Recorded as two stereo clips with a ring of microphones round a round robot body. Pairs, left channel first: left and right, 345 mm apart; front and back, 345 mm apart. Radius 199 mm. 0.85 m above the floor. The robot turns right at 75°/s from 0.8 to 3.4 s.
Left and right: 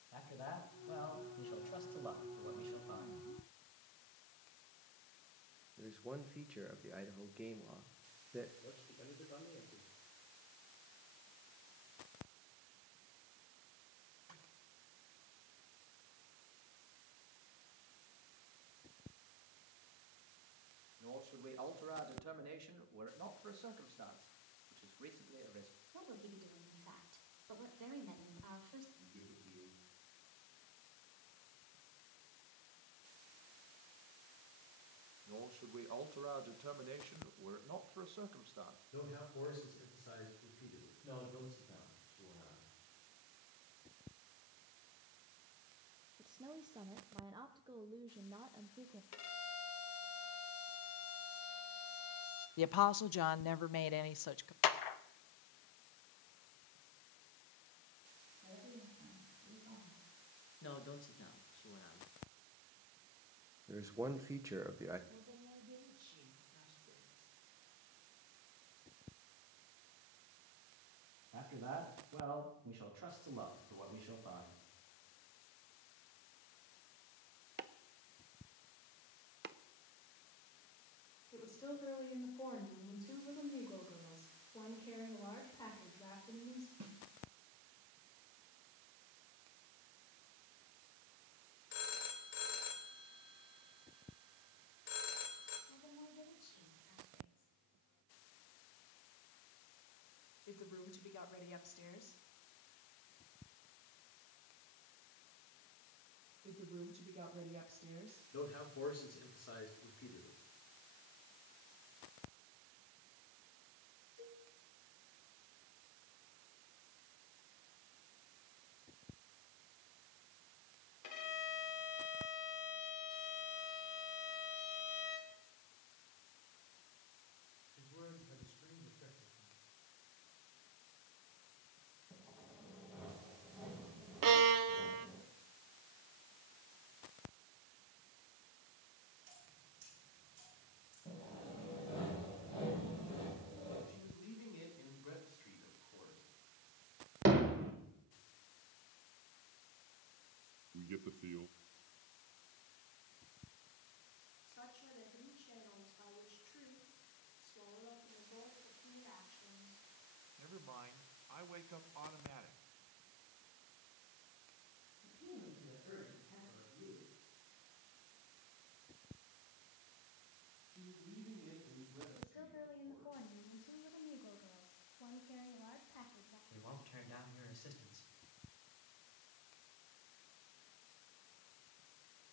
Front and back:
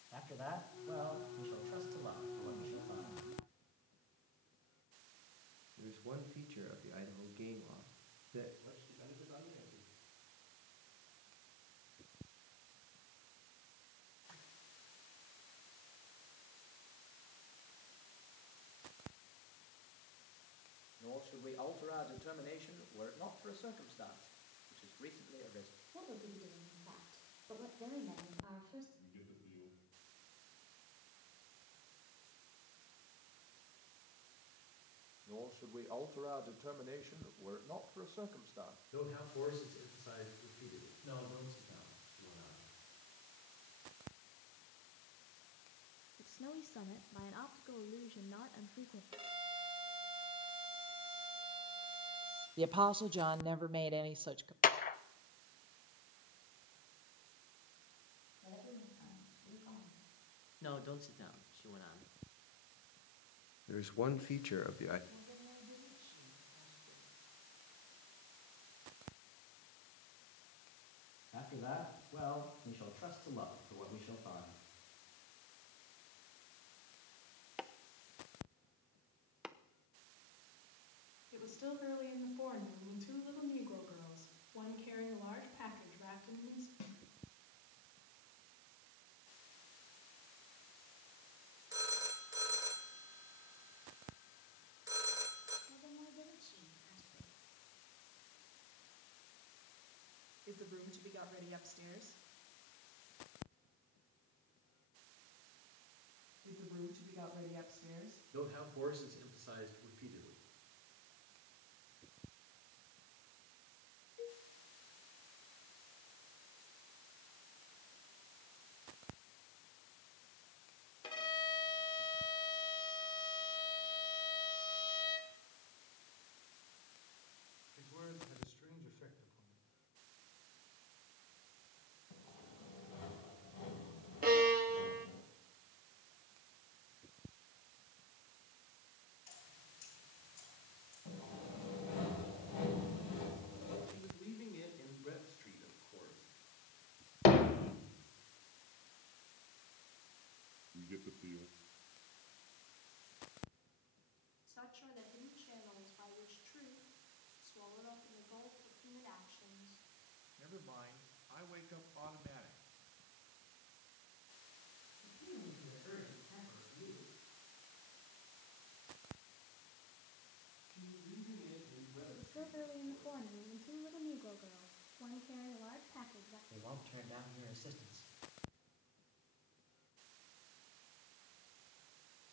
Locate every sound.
0.1 s a man speaking: 90° left, 4 m; by 3.2 s 85° right, 4 m
5.8 s a man speaking: 175° right, 1.1 m
8.6 s a man speaking: 155° left, 4 m
14.3 s chopping: 155° right, 8.5 m
21.0 s a man speaking: 55° right, 1.7 m
25.9 s a woman speaking: 100° right, 4.5 m
29.0 s a man speaking: 20° right, 7 m
35.3 s a man speaking: 100° right, 1.2 m
38.9 s a man speaking: 40° left, 2.5 m
41.0 s a man speaking: 10° left, 5 m
46.2 s a woman speaking: 20° right, 0.7 m
49.1 s a violin: 110° left, 0.7 m
52.6 s a woman speaking: 105° left, 0.5 m
54.6 s a clap: 65° left, 0.8 m
58.4 s a woman speaking: 20° right, 9 m
60.6 s a man speaking: 45° left, 1.2 m
63.7 s a man speaking: 10° right, 0.9 m
65.1 s a woman speaking: 135° right, 2.5 m
71.3 s a man speaking: 45° right, 2.5 m
77.6 s chopping: 95° right, 0.7 m
81.3 s a woman speaking: 10° left, 4.5 m
86.8 s a snare drum: 35° right, 1.9 m
91.7 s a phone ringing: 100° left, 2 m
95.7 s a woman speaking: 60° left, 3.5 m
100.5 s a woman speaking: 125° left, 2 m
106.4 s a woman speaking: 155° right, 6.5 m
108.3 s a man speaking: 135° left, 2.5 m
114.2 s a cowbell: 40° left, 1.5 m
121.0 s a violin: 75° left, 2 m
127.8 s a man speaking: 35° left, 3 m
132.1 s sawing: 5° right, 3 m
134.2 s a violin: 115° right, 0.9 m
139.3 s dripping: 25° right, 7.5 m
141.1 s sawing: 15° left, 10 m
143.9 s a man speaking: 55° left, 4.5 m
147.2 s hammering: 25° right, 1.6 m
150.7 s a man speaking: 120° right, 0.5 m
154.5 s a woman speaking: 35° left, 3.5 m
160.4 s a man speaking: 120° right, 1.4 m
165.0 s a man speaking: 20° left, 8.5 m
170.7 s a man speaking: 5° right, 8 m
172.1 s a woman speaking: 80° left, 1.9 m
176.5 s a man speaking: 105° left, 3.5 m